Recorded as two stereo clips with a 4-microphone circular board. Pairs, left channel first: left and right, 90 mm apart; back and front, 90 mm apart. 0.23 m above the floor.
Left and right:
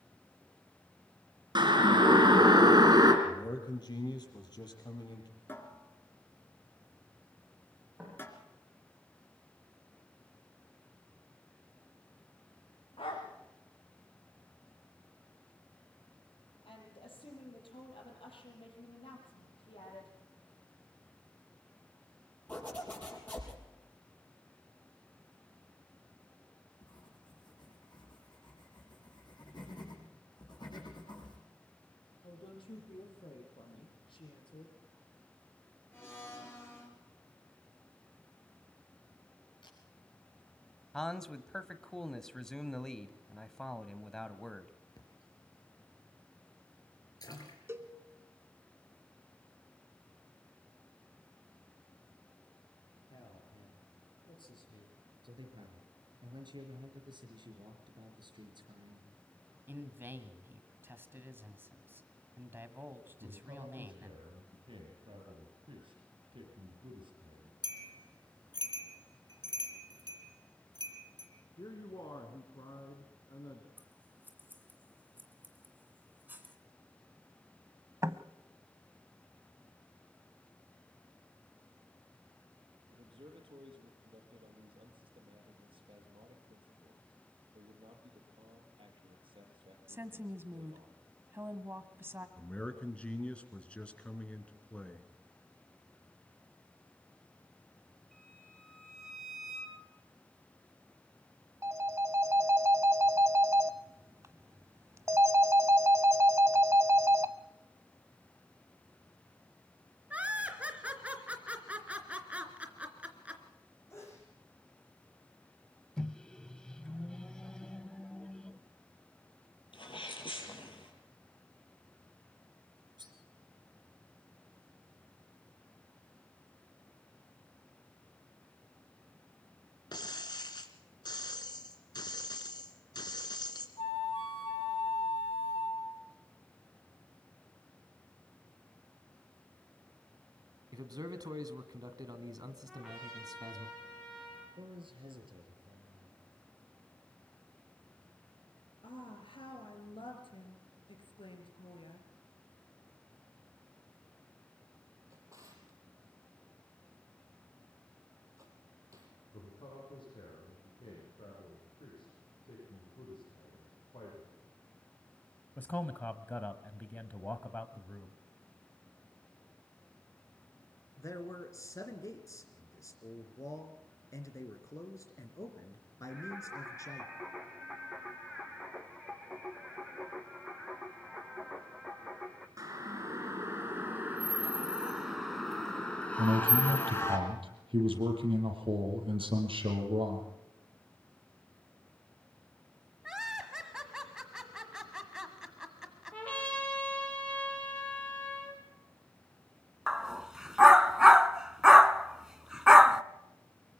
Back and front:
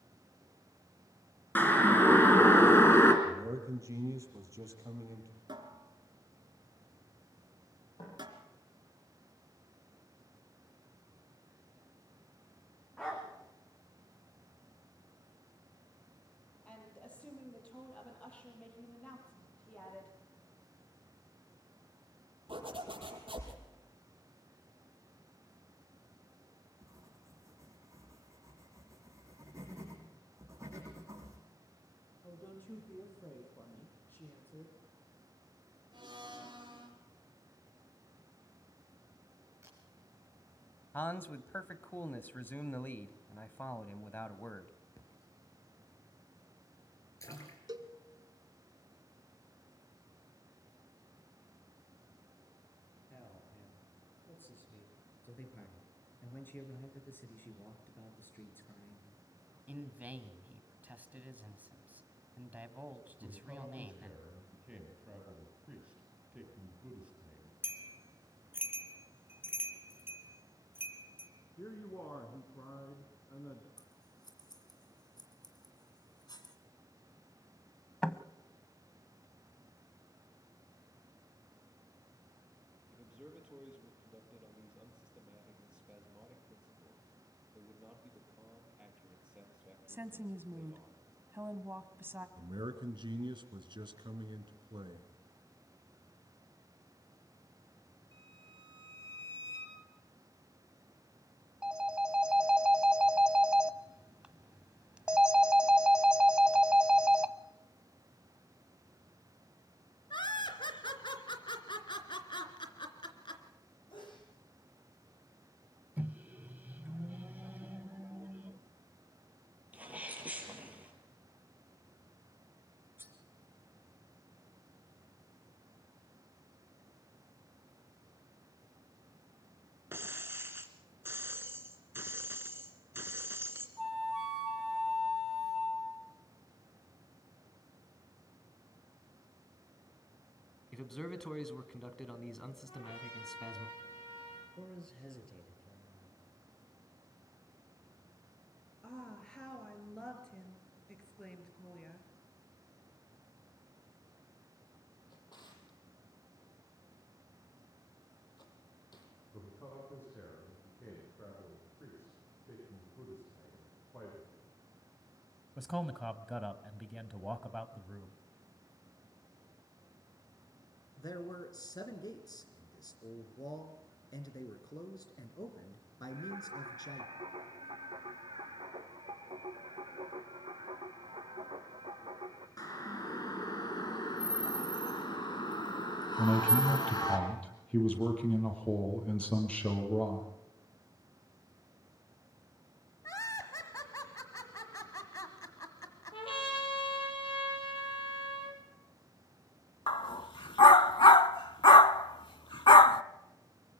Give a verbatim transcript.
American genius was just coming into And assuming the tone of an usher making an announcement, he added, "Oh, don't you be afraid, Bunny," she answered. Hans, with perfect coolness, resumed the lead, and I followed him without a word. What's this do? It's a big party, and when she arrived at the city, she walked about the streets crying. In vain he protested his innocence, and divulged his real name. And became a tribal priest, taking Buddhist names. "Here you are," he cried, and the observatories were conducted on these unsystematic and spasmodic principles. There would not be the calm, accurate, satisfaction. Sensing his mood, Helen walked beside him. American genius was just coming into play. If observatories were conducted on these unsystematic and spasmodic... Horace hesitated for a moment. "Ah, how I loved him!" exclaimed Polya. From powerful terror became a traveling priest, taking Buddhist name quietly. Raskolnikov got up and began to walk about the room. There were seven gates in this old wall, and they were closed and opened by means of giant. When I came up to Pont, he was working in a hole in some shell rock.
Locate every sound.
1.6 s a siren: 110° right, 4.5 m; by 3.1 s 120° right, 3.5 m
3.2 s a man speaking: 55° left, 5 m
5.5 s a cupboard door: 25° left, 3.5 m
8.0 s knocking: 165° right, 9 m
13.0 s a dog barking: 100° left, 6 m
16.6 s a woman speaking: 105° left, 7 m
22.5 s a zipper: 20° left, 6 m
26.8 s writing: 55° left, 7 m
32.2 s a woman speaking: 110° left, 7.5 m
35.9 s a blender: 30° left, 4.5 m
39.6 s a camera shutter: 60° left, 5.5 m
40.9 s a man speaking: 165° left, 1.0 m
45.0 s a splash: 130° left, 4.5 m
47.7 s a cowbell: 30° right, 1.6 m
53.1 s a man speaking: 110° left, 5.5 m
55.2 s a man speaking: 115° right, 4.5 m
59.7 s a man speaking: 55° right, 1.6 m
63.2 s a man speaking: 75° right, 6 m
67.6 s a bell: 60° right, 2.5 m
71.6 s a man speaking: 125° left, 2 m
73.8 s scissors: 155° right, 2 m
78.0 s knocking: 105° right, 0.8 m
82.9 s a man speaking: 80° right, 5.5 m
89.9 s a woman speaking: 45° right, 1.5 m
92.4 s a man speaking: 15° left, 2.5 m
98.1 s a violin: 5° left, 5.5 m
101.6 s a phone ringing: 70° right, 0.9 m
110.1 s laughter: 165° right, 2.5 m
113.9 s a sneeze: 150° left, 9.5 m
116.0 s a microwave: 20° left, 0.8 m
119.7 s a sneeze: 75° left, 6.5 m
123.0 s cutlery clinking: 65° right, 2.5 m
129.9 s breaking glass: 60° left, 1.9 m
133.8 s a flute: 85° left, 2 m
140.7 s a man speaking: 95° right, 1.9 m
142.7 s a trumpet: 175° right, 9 m
144.6 s a man speaking: 100° right, 4.5 m
148.8 s a woman speaking: 100° left, 4.5 m
155.1 s a drawer: 145° right, 4.5 m
159.3 s a man speaking: 115° left, 9.5 m
165.6 s a man speaking: 90° left, 1.0 m
171.0 s a man speaking: 140° left, 2.5 m
176.1 s singing: 5° left, 3.5 m
182.6 s a siren: 135° right, 4.5 m; by 187.2 s 145° left, 3.5 m
186.2 s a man speaking: 105° right, 6 m
193.0 s laughter: 170° right, 1.4 m
196.1 s a trumpet: 165° left, 4.5 m
199.9 s a dog barking: 170° right, 0.6 m